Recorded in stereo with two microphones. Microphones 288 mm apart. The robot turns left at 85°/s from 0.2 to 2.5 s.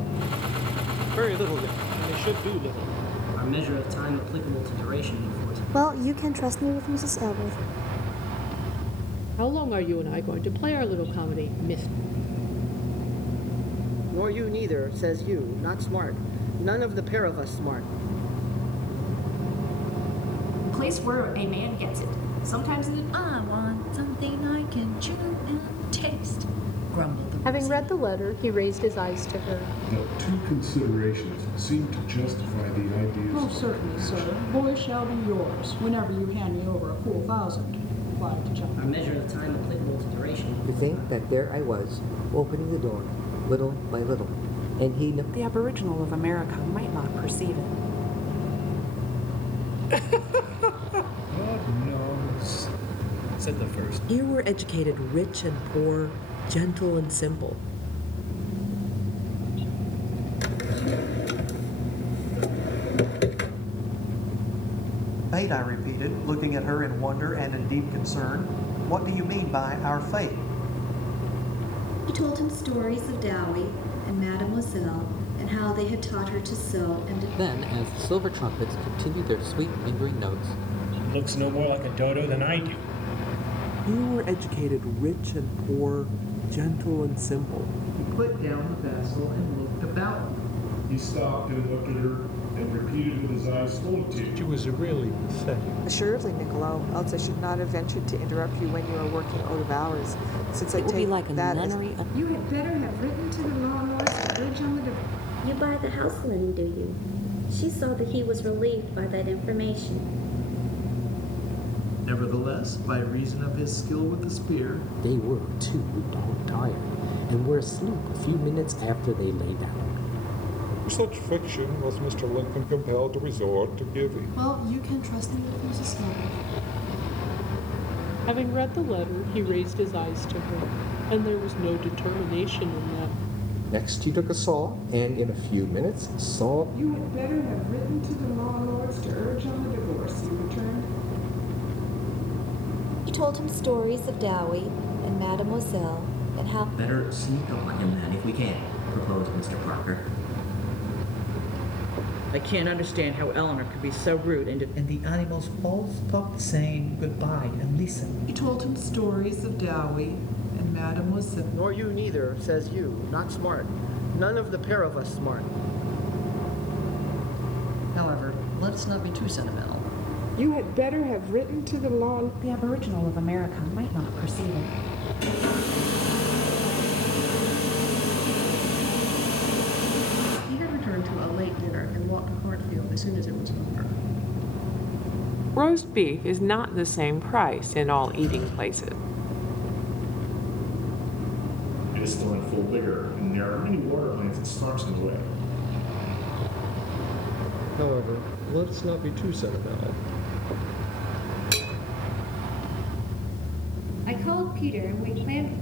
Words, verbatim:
Very little then, and they should do little. Our measure of time applicable to duration enforcement. Well, you can trust me with Missus Elworth. How long are you and I going to play our little comedy, Miss? Nor you neither, says you. Not smart. None of the pair of us smart. The place where a man gets it. Sometimes it, I want something I can chew and taste. Grumbled. Having read the letter, he raised his eyes to her. The two considerations seem to justify the ideas. Oh, certainly, sir. Boys shall be yours whenever you hand me over a cool thousand. Replied the gentleman. Our measure of time applicable to duration. To think that there I was, opening the door, little by little, and he... No the Aboriginal of America might not perceive it. God knows, said the first. You were educated rich and poor, gentle and simple. Fate, I repeated, looking at her in wonder and in deep concern. What do you mean by our fate? He told him stories of Dowie and Mademoiselle and how they had taught her to sew and... Then, as the silver trumpets continued their sweet, lingering notes... He looks no more like a dodo than I do. You were educated rich and poor, gentle and simple. He put down the vessel and looked about. He stopped and looked at her and repeated with his eyes full of tears. She was really pathetic. Assuredly, Niccolo, else I should not have ventured to interrupt you when you are working out of hours, since I take be like a that nunnery. As... You had better have written to the lawnmowers at Bridge on the Divide. You buy the house linen, do you? She saw that he was relieved by that information. Nevertheless, by reason of his skill with the spear, they were too dog tired, and were asleep a few minutes after they lay down. To such fiction was Mister Lincoln compelled to resort to giving. Well, you can trust me with Missus Elworth. Having read the letter, he raised his eyes to her, and there was no determination in them. Next, he took a saw, and in a few minutes, saw... You had better have written to the landlords to urge on the divorce, he returned. He told him stories of Dowie and Mademoiselle, and how... Better sneak up on him then, if we can, proposed Mister Parker. I can't understand how Eleanor could be so rude and... And the animals both stopped saying goodbye and listened. He told him stories of Dowie and Mademoiselle. Nor you neither, says you. Not smart. None of the pair of us smart. However, let's not be too sentimental. You had better have written to the law. The Aboriginal of America might not perceive it. To a late dinner and walked to Hartfield as soon as it was over. Roast beef is not the same price in all eating places. It is still in full vigor, and there are many water plants and storms in the way. However, let's not be too sentimental. I called Peter and we planned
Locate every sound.
1.2 s a man speaking: 10° left, 0.8 m; by 2.9 s 105° right, 0.8 m
3.4 s a man speaking: 75° right (ahead or behind), 4.5 m
5.7 s a woman speaking: 10° right (ahead or behind), 0.8 m
9.4 s a woman speaking: 30° left (ahead or behind), 0.8 m
14.1 s a man speaking: 40° right (ahead or behind), 1.1 m
20.6 s a woman speaking: 75° left (ahead or behind), 4 m
23.1 s a woman speaking: 50° right (ahead or behind), 2.5 m
27.4 s a woman speaking: 10° left (ahead or behind), 1.5 m
29.9 s a man speaking: 35° left (ahead or behind), 6.5 m
33.3 s a woman speaking: 20° right (ahead or behind), 4 m
38.8 s a man speaking: 65° left (ahead or behind), 9.5 m
40.7 s a man speaking: 20° right (ahead or behind), 1.2 m
45.3 s a woman speaking: 5° right (ahead or behind), 1.7 m
49.9 s a giggle: 30° left (ahead or behind), 1.1 m
51.3 s a man speaking: 35° left (ahead or behind), 2.5 m
54.1 s a woman speaking: 45° left (ahead or behind), 1.4 m
60.4 s a drawer: 40° left (ahead or behind), 0.9 m
65.3 s a man speaking: 10° left (ahead or behind), 3.5 m
72.1 s a woman speaking: 45° left (ahead or behind), 7.5 m
77.4 s a man speaking: 15° right (ahead or behind), 1.1 m
81.0 s a man speaking: 30° right (ahead or behind), 2.5 m
83.9 s a woman speaking: 10° right (ahead or behind), 0.8 m
88.0 s a woman speaking: 65° right (ahead or behind), 4.5 m
90.9 s a man speaking: 35° right (ahead or behind), 9 m
94.4 s a man speaking: 5° left (ahead or behind), 2.0 m
95.9 s a woman speaking: 10° left (ahead or behind), 1.0 m
100.8 s a woman speaking: 20° right (ahead or behind), 1.0 m
102.1 s a woman speaking: 40° right (ahead or behind), 4.5 m
104.0 s a squeak: 10° left (ahead or behind), 2 m
105.4 s a woman speaking: 45° right (ahead or behind), 1.8 m
112.0 s a man speaking: 65° left (ahead or behind), 4 m
115.0 s a man speaking: 15° left (ahead or behind), 1.4 m
120.9 s a man speaking: 30° right (ahead or behind), 1.5 m
124.4 s a woman speaking: 75° left (ahead or behind), 4 m
128.3 s a woman speaking: 25° left (ahead or behind), 1.4 m
133.7 s a man speaking: 15° right (ahead or behind), 1.1 m
136.7 s a woman speaking: 20° right (ahead or behind), 5.5 m
143.1 s a woman speaking: 20° right (ahead or behind), 1.8 m
146.8 s a man speaking: 70° left (ahead or behind), 5.5 m
152.3 s a woman speaking: 45° right (ahead or behind), 1.3 m
154.8 s a man speaking: 40° left (ahead or behind), 1.7 m
158.3 s a woman speaking: 75° left (ahead or behind), 5 m
161.5 s a man speaking: 55° left (ahead or behind), 1.3 m
167.9 s a man speaking: 55° right (ahead or behind), 2.5 m
170.4 s a woman speaking: 25° right (ahead or behind), 1.3 m
172.4 s a woman speaking: centre (ahead or behind), 2.5 m
175.2 s a hair dryer: 50° left (ahead or behind), 7.5 m
180.5 s a woman speaking: 50° left (ahead or behind), 3.5 m
185.6 s a woman speaking: 5° left (ahead or behind), 0.9 m
187.9 s a cupboard door: 55° left (ahead or behind), 1.2 m
191.9 s a man speaking: 80° right, 8.5 m
197.8 s a man speaking: 45° right (ahead or behind), 1.2 m
201.5 s a bell: 40° right (ahead or behind), 1.2 m
204.1 s a woman speaking: 35° right (ahead or behind), 5 m